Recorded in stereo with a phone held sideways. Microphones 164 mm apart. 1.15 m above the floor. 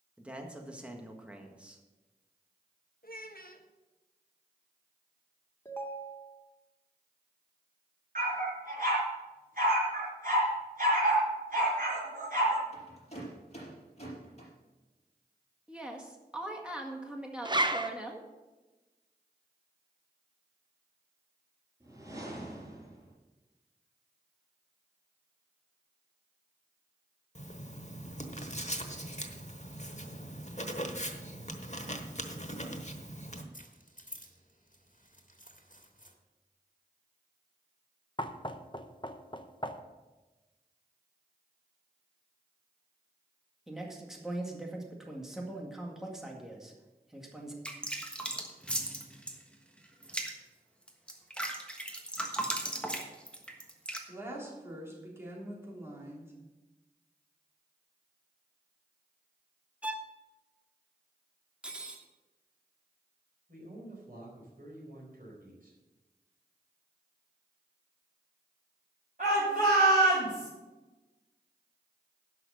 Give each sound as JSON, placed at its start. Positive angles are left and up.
{"t": 0.2, "sound": "a man speaking", "side_deg": -5, "distance_m": 1.6}
{"t": 3.0, "sound": "a child speaking", "side_deg": 65, "distance_m": 1.2}
{"t": 5.7, "sound": "a ringtone", "side_deg": 15, "distance_m": 1.6}
{"t": 8.2, "sound": "a dog barking", "side_deg": -60, "distance_m": 4.5}
{"t": 12.7, "sound": "a rattle", "side_deg": 40, "distance_m": 4.5}
{"t": 15.7, "sound": "a woman speaking", "side_deg": -5, "distance_m": 1.8}
{"t": 17.4, "sound": "a zipper", "side_deg": -30, "distance_m": 0.6}
{"t": 21.8, "sound": "a whoosh", "side_deg": -20, "distance_m": 6.0}
{"t": 27.4, "sound": "writing", "side_deg": 45, "distance_m": 1.1}
{"t": 33.5, "sound": "keys jangling", "side_deg": 55, "distance_m": 1.5}
{"t": 38.2, "sound": "knocking", "side_deg": 30, "distance_m": 0.6}
{"t": 43.7, "sound": "a man speaking", "side_deg": -5, "distance_m": 2.0}
{"t": 47.6, "sound": "dripping", "side_deg": 5, "distance_m": 1.3}
{"t": 54.1, "sound": "a woman speaking", "side_deg": -15, "distance_m": 3.0}
{"t": 59.8, "sound": "a violin", "side_deg": -10, "distance_m": 0.7}
{"t": 61.6, "sound": "cutlery clinking", "side_deg": -5, "distance_m": 1.7}
{"t": 63.5, "sound": "a man speaking", "side_deg": -60, "distance_m": 4.5}
{"t": 69.2, "sound": "a shout", "side_deg": -55, "distance_m": 5.5}